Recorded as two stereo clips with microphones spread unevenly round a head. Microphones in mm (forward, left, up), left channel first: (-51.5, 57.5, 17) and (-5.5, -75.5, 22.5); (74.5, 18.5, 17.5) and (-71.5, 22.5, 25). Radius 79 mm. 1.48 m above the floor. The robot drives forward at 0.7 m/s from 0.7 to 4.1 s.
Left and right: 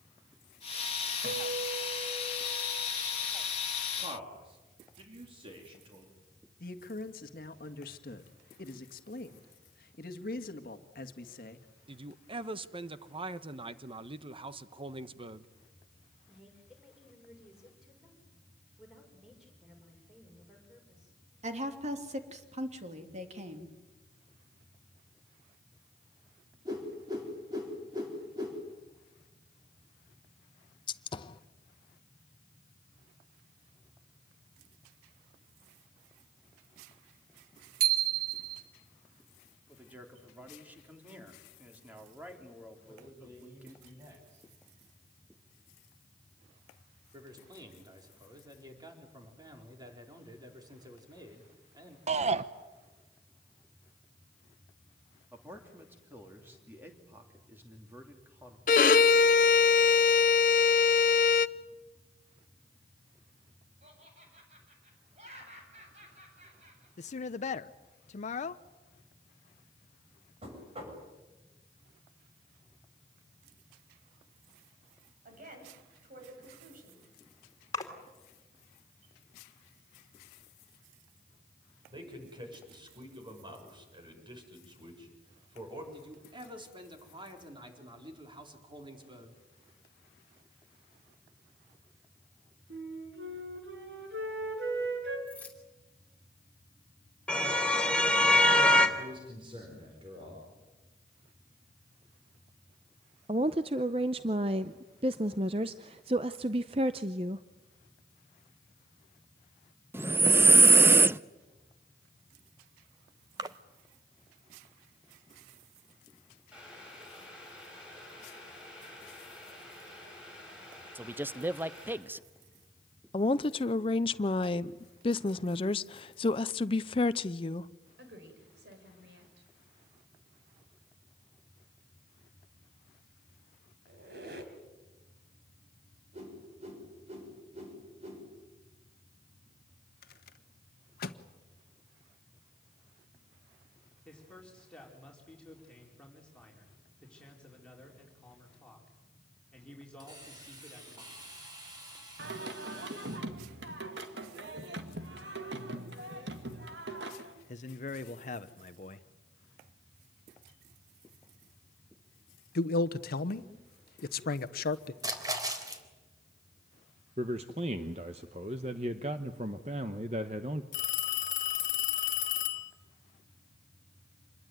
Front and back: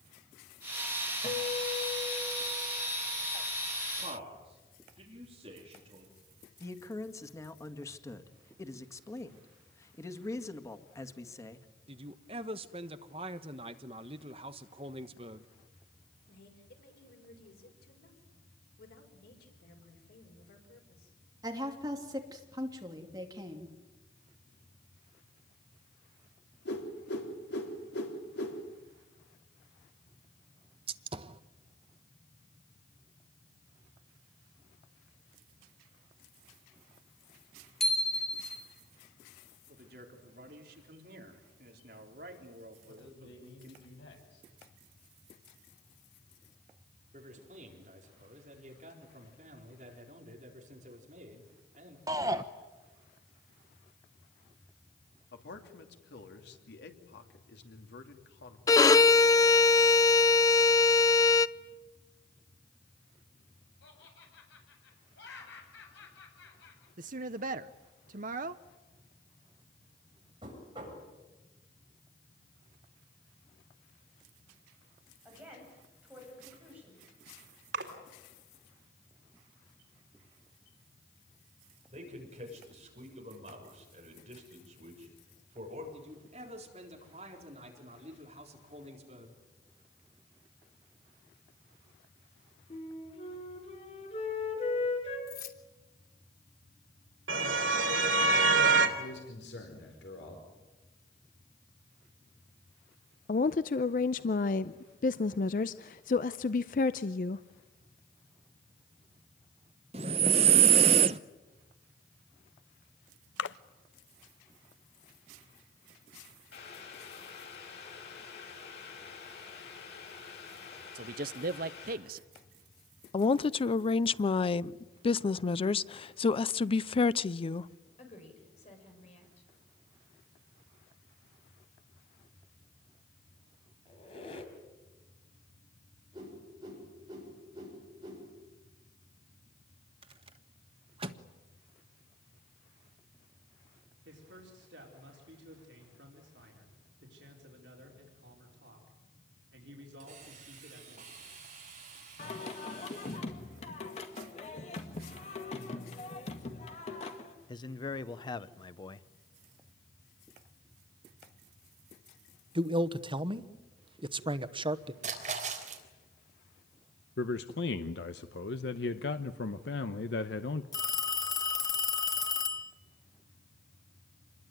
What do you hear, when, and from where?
1.2 s a guitar: 50° right, 4 m; by 2.9 s 65° right, 3.5 m
4.0 s a man speaking: 120° right, 3.5 m; by 6.1 s 125° right, 3.5 m
6.6 s a man speaking: 70° left, 1.7 m
11.9 s a man speaking: 125° right, 1.2 m
16.3 s a woman speaking: 15° left, 6.5 m
21.4 s a woman speaking: 110° right, 3 m
26.6 s a whoosh: 5° right, 4 m
30.9 s a gunshot: 150° left, 0.7 m
37.8 s a bicycle bell: 90° right, 3 m
39.7 s a man speaking: 150° right, 4 m
42.9 s a man speaking: straight ahead, 9 m
47.1 s a man speaking: 135° right, 4.5 m
52.1 s a shout: 110° right, 0.9 m
55.3 s a man speaking: 5° left, 3 m
58.7 s a violin: 65° left, 0.7 m
63.8 s laughter: 20° right, 8 m
67.0 s a woman speaking: 145° left, 0.7 m
70.4 s knocking: 120° right, 7.5 m
75.2 s a woman speaking: 100° right, 9.5 m
77.7 s a splash: 175° left, 3 m
81.9 s a man speaking: 130° right, 7 m
85.9 s a man speaking: 130° right, 4 m
92.7 s a flute: 55° right, 5 m
95.3 s keys jangling: 25° left, 3 m
97.3 s a car horn: 170° right, 3 m
99.0 s a man speaking: 10° right, 5 m
103.3 s a woman speaking: 25° right, 0.6 m
109.9 s breathing: 140° right, 0.6 m
113.4 s a splash: 5° right, 0.7 m
116.5 s boiling: 15° left, 10 m
121.0 s a man speaking: 150° right, 0.7 m
123.1 s a woman speaking: 50° left, 0.7 m
128.0 s a woman speaking: 55° right, 6 m
133.9 s a squeak: 60° right, 2.5 m
136.1 s a whoosh: 115° right, 7 m
140.0 s a rattle: 125° left, 1.4 m
144.1 s a man speaking: 170° right, 4.5 m
150.0 s a hiss: 135° right, 6.5 m
152.2 s singing: 55° right, 1.9 m
157.5 s a man speaking: 60° left, 0.9 m
162.6 s a man speaking: 120° left, 1.1 m
165.0 s a splash: 135° right, 3.5 m
167.2 s a man speaking: 20° right, 0.9 m
170.7 s a phone ringing: 65° left, 1.8 m